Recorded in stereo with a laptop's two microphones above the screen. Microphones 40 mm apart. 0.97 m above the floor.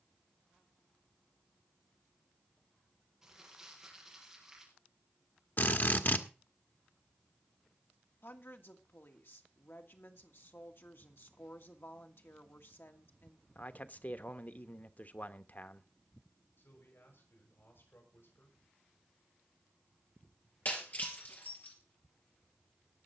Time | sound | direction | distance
3.2 | crumpling | 10° right (ahead or behind) | 5 m
5.6 | a drill | 55° left (ahead or behind) | 1.1 m
8.2 | a woman speaking | 65° left (ahead or behind) | 1.6 m
13.6 | a man speaking | 45° left (ahead or behind) | 0.9 m
16.6 | a man speaking | 80° left | 5.5 m
20.6 | breaking glass | 45° left (ahead or behind) | 2.5 m